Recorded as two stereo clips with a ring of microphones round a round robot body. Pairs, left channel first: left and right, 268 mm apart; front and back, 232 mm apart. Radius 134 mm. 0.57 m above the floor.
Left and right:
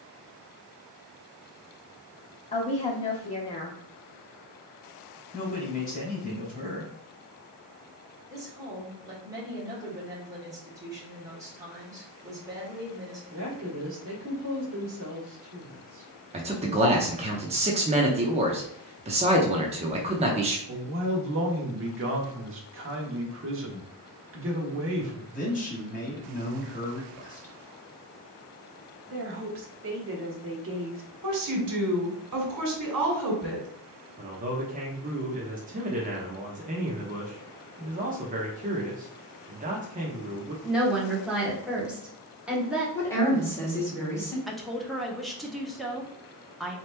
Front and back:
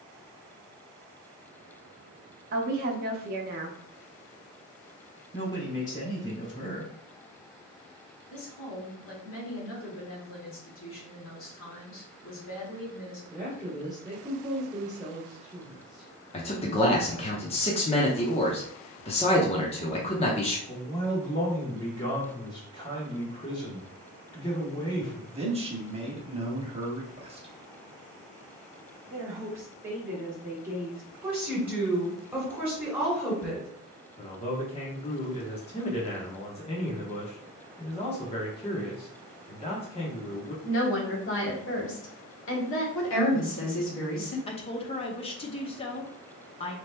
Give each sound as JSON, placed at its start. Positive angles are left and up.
{"t": 2.5, "sound": "a woman speaking", "azimuth_deg": 150, "distance_m": 0.8}
{"t": 5.3, "sound": "a man speaking", "azimuth_deg": 35, "distance_m": 2.0}
{"t": 8.3, "sound": "a woman speaking", "azimuth_deg": -15, "distance_m": 2.0}
{"t": 13.3, "sound": "a woman speaking", "azimuth_deg": -95, "distance_m": 1.4}
{"t": 16.3, "sound": "a man speaking", "azimuth_deg": -45, "distance_m": 0.7}
{"t": 20.7, "sound": "a man speaking", "azimuth_deg": -70, "distance_m": 1.2}
{"t": 25.3, "sound": "a man speaking", "azimuth_deg": 130, "distance_m": 1.4}
{"t": 29.1, "sound": "a woman speaking", "azimuth_deg": -105, "distance_m": 1.1}
{"t": 31.2, "sound": "a woman speaking", "azimuth_deg": -95, "distance_m": 1.9}
{"t": 34.2, "sound": "a man speaking", "azimuth_deg": -50, "distance_m": 0.9}
{"t": 40.6, "sound": "a woman speaking", "azimuth_deg": -5, "distance_m": 1.5}
{"t": 43.0, "sound": "a woman speaking", "azimuth_deg": 10, "distance_m": 1.9}
{"t": 44.5, "sound": "a woman speaking", "azimuth_deg": 0, "distance_m": 0.7}